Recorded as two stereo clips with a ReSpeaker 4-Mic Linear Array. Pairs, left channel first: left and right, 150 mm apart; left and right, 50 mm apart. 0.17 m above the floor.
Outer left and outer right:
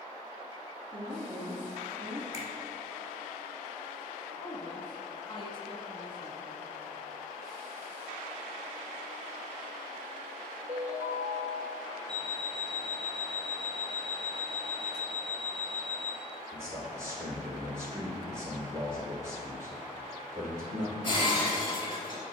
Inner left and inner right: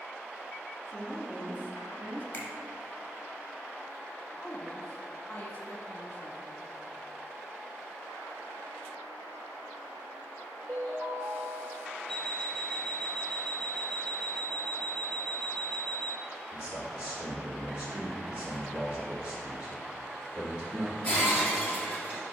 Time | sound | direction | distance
0.9 | a woman speaking | 35° right (ahead or behind) | 1.6 m
2.3 | a finger snap | 40° left (ahead or behind) | 1.8 m
4.4 | a woman speaking | 30° left (ahead or behind) | 1.2 m
10.7 | a ringtone | 50° right (ahead or behind) | 2.5 m
12.1 | an alarm clock | 5° left (ahead or behind) | 1.1 m
16.5 | a man speaking | 15° right (ahead or behind) | 2.5 m
21.1 | breaking glass | 35° left (ahead or behind) | 2 m